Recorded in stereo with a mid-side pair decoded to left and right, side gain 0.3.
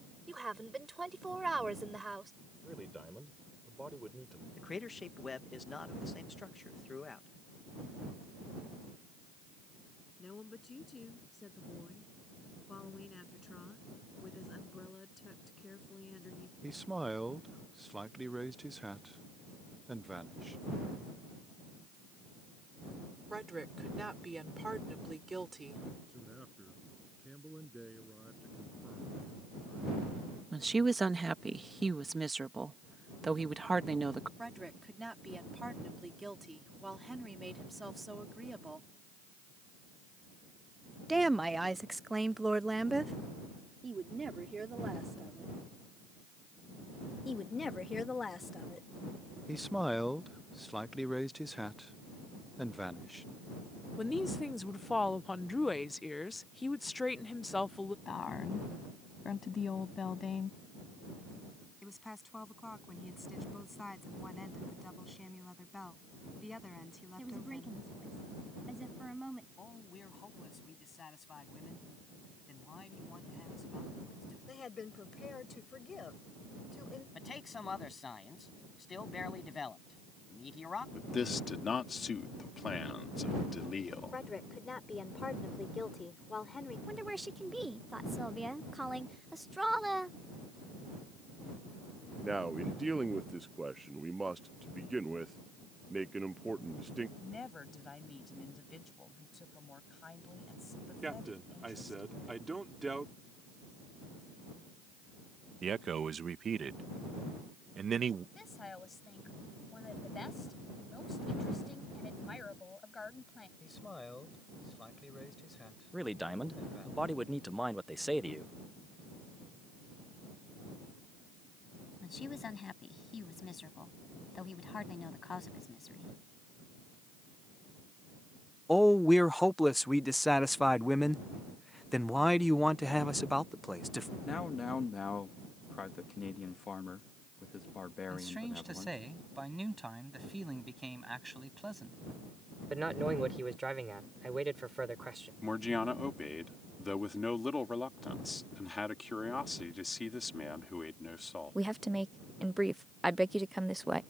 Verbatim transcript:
You haven't been twenty-four hours in the house. Really, Diamond? The body would need to... The crater-shaped web is not of the same structure throughout. No one but you two, said the boy, following after Trot, with his umbrella tucked carefully underneath. He smiled, slightly raised his hat, and vanished. Frederick could not be unpardonably guilty. Soon after, Campbell and Day arrived to confirm. When she was unhappy, he was miserable, though he would hardly know the... Frederick could not be unpardonably guilty, while Henry made himself so agreeable. Damn my eyes, exclaimed Lord Lambeth. He would never hear the last of it. He would never hear the last of it. He smiled, slightly raised his hat, and vanished. When these things would fall upon Drouet's ears, he would straighten himself a little. Darn, grunted the old beldame. It was past twelve o'clock when he had stitched both sides of one end of the double chamois leather belt. The other ends he left open. There was a break in his voice, as if for a moment. Oh, we're hopeless, we dissatisfied women. Then why do you want to have us about the points to... They had been prepared to forgive. To in but take some other science, still barely developed. Meteorop? But this did not suit the plans of DeLisle. Frederick could not be unpardonably guilty, while Henry... Wonder where she can be, thought Sylvia, calling Estralla. Now, in dealing with this question, we must, to begin with, make an important distinction. Never did I meet an individual who took a more kindly and sympathetic Captain, I said, I don't doubt... The echo was repeated, and then he... This, I always think, one of the best, most interesting, and admirable of garden plants. He smiled, slightly raised his hat. Really, Diamond, the body would need to mind what they say to you. When she was unhappy, he was miserable, though he would hardly know the cause of his misery. Oh, we're hopeless, we dissatisfied women. Then why do you want to have us about the place? To now, now, now, cried the Canadian farmer, with his barbarian It's strange to say, by noontime, the feeling became actually pleasant. But not knowing what he was driving at, I waited for further questions. Morgiana obeyed, though with no little reluctance, and had a curiosity to see this man who ate no salt. We have to make, in brief, I beg you to come this way.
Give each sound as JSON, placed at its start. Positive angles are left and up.
{"t": 0.3, "sound": "a woman speaking", "azimuth_deg": -30}
{"t": 2.6, "sound": "a man speaking", "azimuth_deg": -10}
{"t": 4.6, "sound": "a man speaking", "azimuth_deg": 45}
{"t": 10.2, "sound": "a woman speaking", "azimuth_deg": 45}
{"t": 16.6, "sound": "a man speaking", "azimuth_deg": -20}
{"t": 23.3, "sound": "a woman speaking", "azimuth_deg": -30}
{"t": 26.1, "sound": "a man speaking", "azimuth_deg": -10}
{"t": 30.5, "sound": "a woman speaking", "azimuth_deg": -35}
{"t": 34.4, "sound": "a woman speaking", "azimuth_deg": -20}
{"t": 41.1, "sound": "a woman speaking", "azimuth_deg": -20}
{"t": 43.8, "sound": "a woman speaking", "azimuth_deg": -50}
{"t": 47.2, "sound": "a woman speaking", "azimuth_deg": 50}
{"t": 49.5, "sound": "a man speaking", "azimuth_deg": 0}
{"t": 54.0, "sound": "a woman speaking", "azimuth_deg": 30}
{"t": 58.0, "sound": "a woman speaking", "azimuth_deg": 60}
{"t": 61.8, "sound": "a woman speaking", "azimuth_deg": 20}
{"t": 67.2, "sound": "a woman speaking", "azimuth_deg": -15}
{"t": 69.6, "sound": "a man speaking", "azimuth_deg": 60}
{"t": 74.5, "sound": "a woman speaking", "azimuth_deg": 60}
{"t": 77.2, "sound": "a man speaking", "azimuth_deg": 50}
{"t": 81.0, "sound": "a man speaking", "azimuth_deg": 60}
{"t": 84.1, "sound": "a woman speaking", "azimuth_deg": 45}
{"t": 86.9, "sound": "a woman speaking", "azimuth_deg": -10}
{"t": 92.2, "sound": "a man speaking", "azimuth_deg": -30}
{"t": 97.2, "sound": "a woman speaking", "azimuth_deg": 50}
{"t": 101.0, "sound": "a man speaking", "azimuth_deg": -30}
{"t": 105.6, "sound": "a man speaking", "azimuth_deg": -70}
{"t": 108.3, "sound": "a woman speaking", "azimuth_deg": 45}
{"t": 113.6, "sound": "a man speaking", "azimuth_deg": 30}
{"t": 115.9, "sound": "a man speaking", "azimuth_deg": -5}
{"t": 122.0, "sound": "a woman speaking", "azimuth_deg": 55}
{"t": 128.7, "sound": "a man speaking", "azimuth_deg": 5}
{"t": 134.2, "sound": "a man speaking", "azimuth_deg": 60}
{"t": 138.1, "sound": "a man speaking", "azimuth_deg": -15}
{"t": 142.7, "sound": "a man speaking", "azimuth_deg": -30}
{"t": 145.4, "sound": "a man speaking", "azimuth_deg": 35}
{"t": 151.6, "sound": "a woman speaking", "azimuth_deg": -10}